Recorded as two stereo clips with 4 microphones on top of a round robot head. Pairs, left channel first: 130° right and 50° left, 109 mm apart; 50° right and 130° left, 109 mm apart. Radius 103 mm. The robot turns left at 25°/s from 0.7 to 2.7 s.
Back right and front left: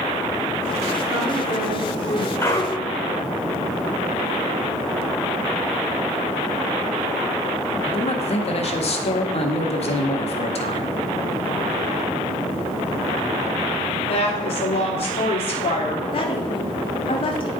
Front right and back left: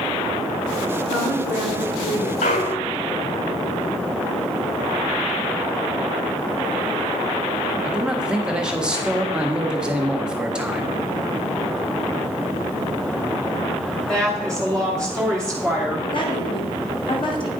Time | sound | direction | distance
1.0 | a woman speaking | 20° right | 5 m
2.4 | a clunk | 65° right | 0.8 m
7.8 | a man speaking | 145° right | 1.8 m
14.1 | a woman speaking | 130° right | 2.5 m
16.1 | a woman speaking | 90° right | 2.5 m